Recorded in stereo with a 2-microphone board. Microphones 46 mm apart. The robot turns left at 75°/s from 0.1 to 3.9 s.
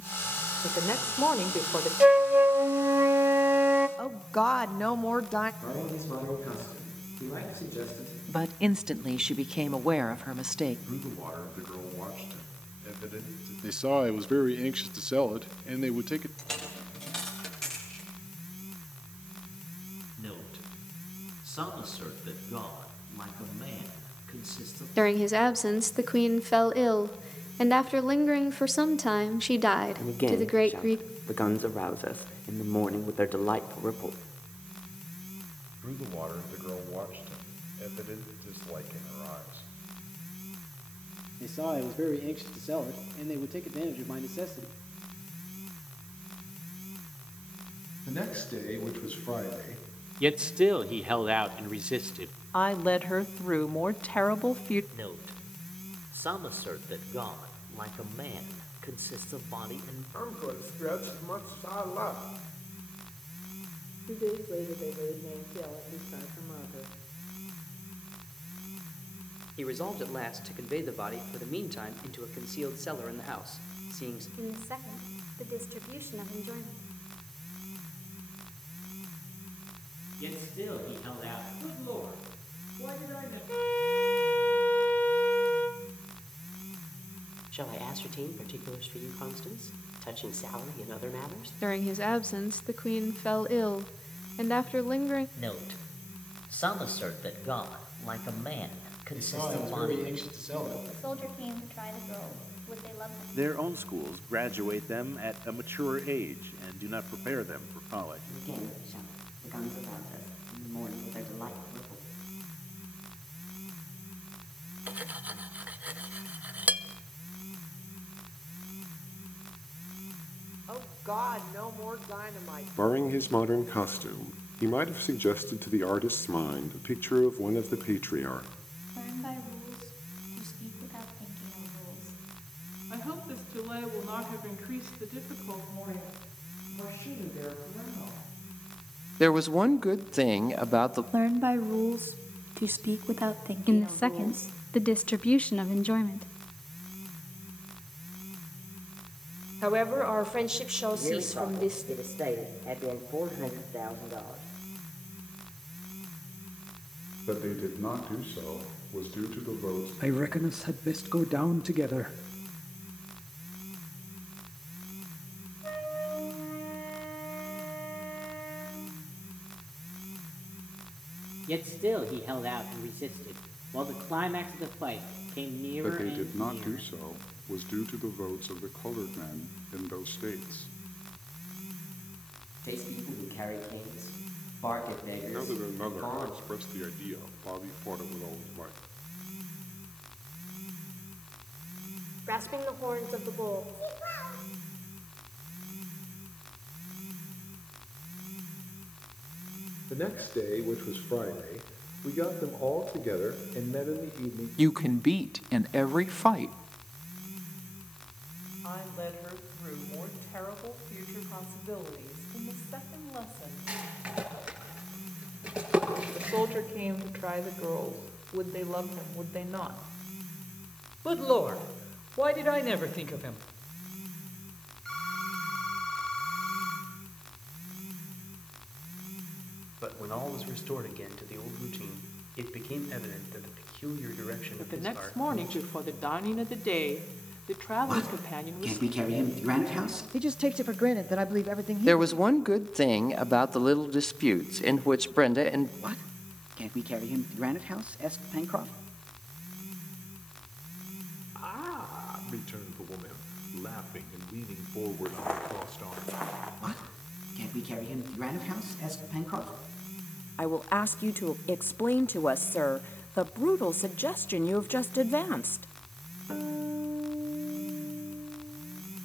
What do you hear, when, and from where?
0.6 s a woman speaking: 90° left, 1.9 m; by 1.9 s 5° right, 1.9 m
2.0 s a flute: 20° right, 1.1 m; by 3.9 s 160° right, 1.1 m
4.0 s a woman speaking: 15° left (ahead or behind), 0.7 m
5.6 s a man speaking: 70° left (ahead or behind), 9 m
8.3 s a woman speaking: 15° right (ahead or behind), 0.9 m
10.9 s a man speaking: 20° right (ahead or behind), 5.5 m
13.6 s a man speaking: 15° right (ahead or behind), 0.6 m
16.4 s a dropped coin: 10° left (ahead or behind), 8 m
20.2 s a man speaking: 15° right (ahead or behind), 6 m
25.0 s a woman speaking: 5° right (ahead or behind), 1.0 m
30.0 s a man speaking: 40° left (ahead or behind), 1.3 m
35.8 s a man speaking: 40° right (ahead or behind), 2.5 m
41.4 s a man speaking: 10° right (ahead or behind), 1.3 m
48.1 s a man speaking: 25° left (ahead or behind), 4.5 m
50.2 s a man speaking: 20° right (ahead or behind), 1.2 m
52.5 s a woman speaking: 30° left (ahead or behind), 0.8 m
54.9 s a man speaking: 50° right (ahead or behind), 2 m
60.1 s a man speaking: 50° left (ahead or behind), 3.5 m
64.1 s a woman speaking: 25° left (ahead or behind), 2.5 m
69.6 s a man speaking: 10° left (ahead or behind), 2 m
74.4 s a woman speaking: 60° right (ahead or behind), 2.5 m
80.2 s a man speaking: 45° left (ahead or behind), 9.5 m
81.6 s a man speaking: 70° left (ahead or behind), 8 m
83.5 s a violin: 30° left (ahead or behind), 1.6 m
87.5 s a woman speaking: 20° left (ahead or behind), 2.5 m
91.6 s a woman speaking: 25° left (ahead or behind), 0.7 m
95.4 s a man speaking: 30° left (ahead or behind), 3 m
99.1 s a man speaking: 15° right (ahead or behind), 5.5 m
100.9 s a woman speaking: 25° left (ahead or behind), 4 m
103.3 s a man speaking: 60° right (ahead or behind), 1.0 m
108.2 s a man speaking: 10° left (ahead or behind), 7 m
114.9 s cutlery clinking: 40° right (ahead or behind), 0.8 m
120.7 s a woman speaking: 30° right (ahead or behind), 1.8 m
122.8 s a man speaking: 50° left (ahead or behind), 1.2 m
128.9 s a woman speaking: 10° left (ahead or behind), 4.5 m
132.9 s a woman speaking: 25° right (ahead or behind), 5.5 m
135.7 s a woman speaking: 80° left, 9 m
139.2 s a woman speaking: 10° right (ahead or behind), 0.7 m
141.1 s a woman speaking: 55° right (ahead or behind), 1.2 m
143.7 s a woman speaking: 30° left (ahead or behind), 0.7 m
149.6 s a woman speaking: 10° right (ahead or behind), 2.5 m
150.9 s a man speaking: 40° right (ahead or behind), 2.5 m
157.3 s a man speaking: 35° left (ahead or behind), 3 m
160.0 s a woman speaking: 10° right (ahead or behind), 1.0 m
165.6 s a flute: 45° left (ahead or behind), 7 m
171.5 s a man speaking: 35° right (ahead or behind), 1.7 m
175.8 s a man speaking: 35° left (ahead or behind), 1.1 m
182.6 s a man speaking: 80° left, 5.5 m
185.3 s a man speaking: 20° right (ahead or behind), 1.8 m
192.3 s a woman speaking: 65° right (ahead or behind), 3 m
193.7 s a child speaking: 50° left (ahead or behind), 3.5 m
199.9 s a man speaking: 40° left (ahead or behind), 2.5 m
204.6 s a woman speaking: 5° right (ahead or behind), 0.8 m
208.6 s a woman speaking: 50° left (ahead or behind), 4 m
213.7 s a rattle: 25° right (ahead or behind), 7.5 m
216.1 s a woman speaking: 30° right (ahead or behind), 3 m
221.1 s a man speaking: 15° left (ahead or behind), 2 m
224.8 s a phone ringing: 15° left (ahead or behind), 4.5 m
229.8 s a man speaking: 20° left (ahead or behind), 3 m
234.6 s a woman speaking: 30° left (ahead or behind), 1.6 m
237.9 s a man speaking: 5° right (ahead or behind), 6 m
240.1 s a man speaking: 20° right (ahead or behind), 0.7 m
241.9 s a woman speaking: 10° left (ahead or behind), 0.7 m
245.8 s a man speaking: 25° right (ahead or behind), 1.1 m
251.3 s a man speaking: 10° left (ahead or behind), 1.8 m
255.1 s footsteps: 25° left (ahead or behind), 3.5 m; by 256.5 s 5° left (ahead or behind), 4 m
256.6 s a man speaking: 5° left (ahead or behind), 6 m
260.4 s a woman speaking: 45° left (ahead or behind), 0.7 m
266.3 s a guitar: 40° right (ahead or behind), 2.5 m